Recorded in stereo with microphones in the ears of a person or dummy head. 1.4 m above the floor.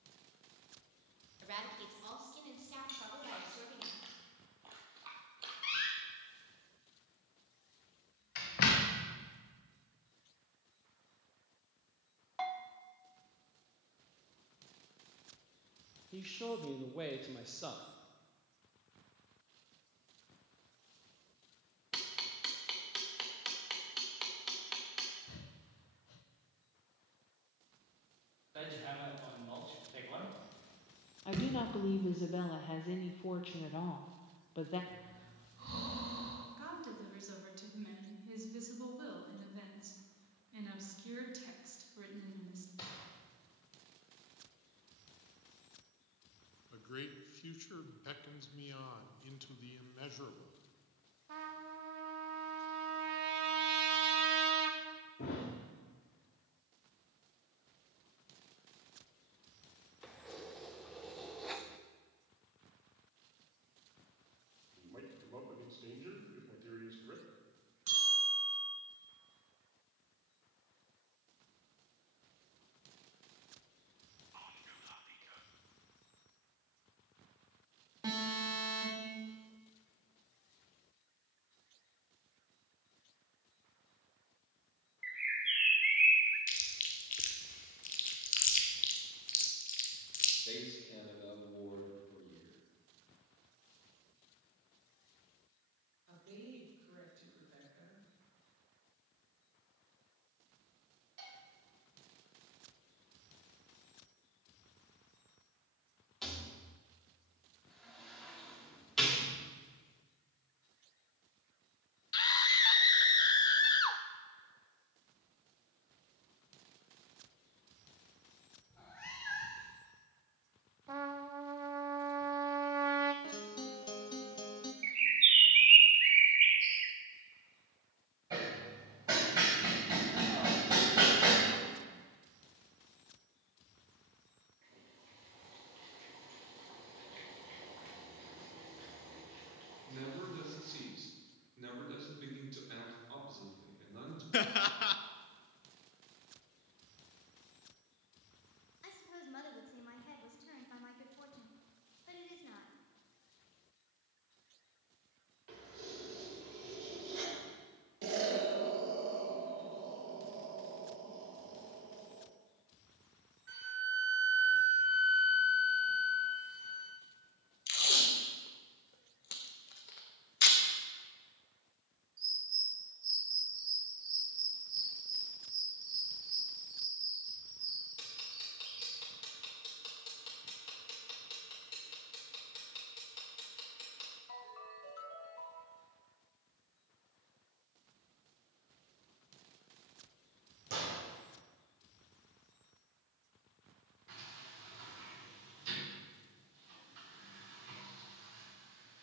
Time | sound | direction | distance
1.4 | a woman speaking | 40° right (ahead or behind) | 1.3 m
2.9 | footsteps | 15° left (ahead or behind) | 2.5 m
5.6 | a door slam | 45° left (ahead or behind) | 1.0 m
12.4 | a bell | centre (ahead or behind) | 0.8 m
16.1 | a man speaking | 5° right (ahead or behind) | 0.6 m
21.9 | ticking | centre (ahead or behind) | 0.9 m
25.3 | breathing | 70° left (ahead or behind) | 0.7 m
28.6 | hammering | 35° right (ahead or behind) | 3.5 m
31.2 | a woman speaking | 35° left (ahead or behind) | 0.6 m
34.9 | breathing | 65° right (ahead or behind) | 6 m
36.6 | a woman speaking | 80° right | 2.5 m
42.8 | a gunshot | 25° left (ahead or behind) | 4 m
46.7 | a man speaking | 75° left (ahead or behind) | 0.8 m
51.3 | a trumpet | 60° right (ahead or behind) | 1.1 m
55.2 | a thud | 45° left (ahead or behind) | 1.2 m
60.0 | keys jangling | centre (ahead or behind) | 0.6 m
64.8 | a man speaking | 20° right (ahead or behind) | 3.5 m
67.9 | a bell | 40° right (ahead or behind) | 3.5 m
74.3 | whispering | 20° right (ahead or behind) | 0.7 m
78.0 | an alarm | 25° right (ahead or behind) | 2 m
85.0 | a bird | 5° right (ahead or behind) | 0.7 m
86.5 | chewing | 40° left (ahead or behind) | 0.7 m
90.5 | a man speaking | 35° left (ahead or behind) | 3 m
96.1 | a woman speaking | 75° right (ahead or behind) | 4 m
101.2 | dishes clattering | 70° right (ahead or behind) | 5.5 m
106.2 | a rattle | centre (ahead or behind) | 1.4 m
112.1 | a scream | 25° left (ahead or behind) | 0.7 m
118.7 | a cat meowing | 5° left (ahead or behind) | 0.6 m
120.9 | a trumpet | 20° right (ahead or behind) | 0.6 m
123.2 | a guitar | 20° left (ahead or behind) | 0.7 m
124.8 | a bird | 35° right (ahead or behind) | 0.9 m
128.3 | hammering | 20° right (ahead or behind) | 3 m
134.6 | boiling | 50° right (ahead or behind) | 3.5 m
139.8 | a man speaking | 50° right (ahead or behind) | 4.5 m
144.3 | laughter | 45° left (ahead or behind) | 0.5 m
148.8 | a woman speaking | 55° left (ahead or behind) | 1.2 m
155.5 | keys jangling | 50° right (ahead or behind) | 3.5 m
158.0 | an explosion | 70° right (ahead or behind) | 1.8 m
163.5 | a flute | 70° right (ahead or behind) | 5 m
167.7 | tape being pulled | 50° left (ahead or behind) | 1.0 m
172.2 | a bird | 80° right | 4 m
178.0 | ticking | 25° left (ahead or behind) | 3 m
184.3 | a ringtone | 55° left (ahead or behind) | 3 m
190.7 | a gunshot | 65° right (ahead or behind) | 3.5 m
194.1 | a sliding door | 65° right (ahead or behind) | 3.5 m